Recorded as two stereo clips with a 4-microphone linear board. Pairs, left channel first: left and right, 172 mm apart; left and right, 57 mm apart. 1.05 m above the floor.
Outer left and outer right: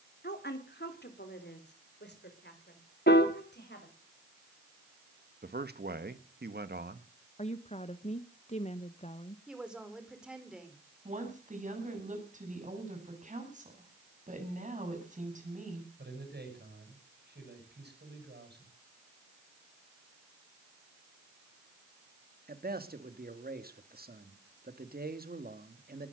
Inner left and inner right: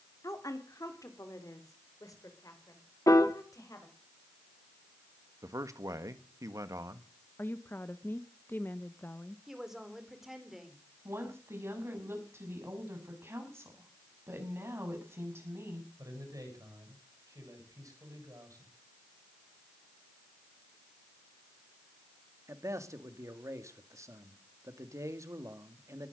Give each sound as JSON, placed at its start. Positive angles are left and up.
{"t": 0.2, "sound": "a woman speaking", "side_deg": 75, "distance_m": 3.0}
{"t": 3.1, "sound": "a piano", "side_deg": 75, "distance_m": 1.7}
{"t": 5.4, "sound": "a man speaking", "side_deg": -70, "distance_m": 1.5}
{"t": 7.4, "sound": "a woman speaking", "side_deg": 40, "distance_m": 1.0}
{"t": 9.5, "sound": "a woman speaking", "side_deg": -5, "distance_m": 4.0}
{"t": 11.1, "sound": "a woman speaking", "side_deg": -45, "distance_m": 7.0}
{"t": 16.0, "sound": "a man speaking", "side_deg": -75, "distance_m": 7.5}
{"t": 22.5, "sound": "a man speaking", "side_deg": -60, "distance_m": 1.9}